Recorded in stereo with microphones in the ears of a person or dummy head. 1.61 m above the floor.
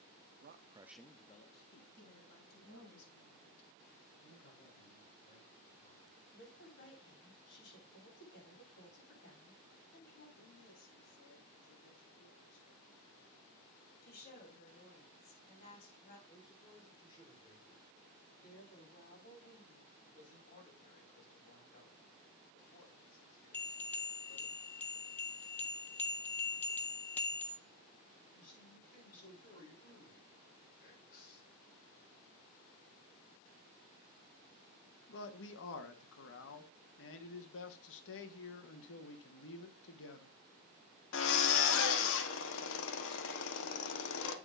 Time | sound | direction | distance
0.4 | a man speaking | 60° right (ahead or behind) | 0.8 m
2.0 | a woman speaking | 65° left (ahead or behind) | 7 m
4.2 | a man speaking | 55° left (ahead or behind) | 4.5 m
6.3 | a woman speaking | 60° left (ahead or behind) | 7 m
10.4 | a woman speaking | 75° left (ahead or behind) | 2.5 m
14.0 | a woman speaking | 45° left (ahead or behind) | 3 m
16.3 | a man speaking | 30° left (ahead or behind) | 4 m
18.4 | a woman speaking | 70° left (ahead or behind) | 7 m
20.1 | a man speaking | 55° left (ahead or behind) | 5 m
23.5 | a bell | 15° left (ahead or behind) | 0.9 m
28.3 | a man speaking | 55° left (ahead or behind) | 4.5 m
30.8 | whispering | 65° left (ahead or behind) | 4 m
35.1 | a man speaking | 70° left (ahead or behind) | 1.1 m
41.1 | a drill | 80° left | 1.4 m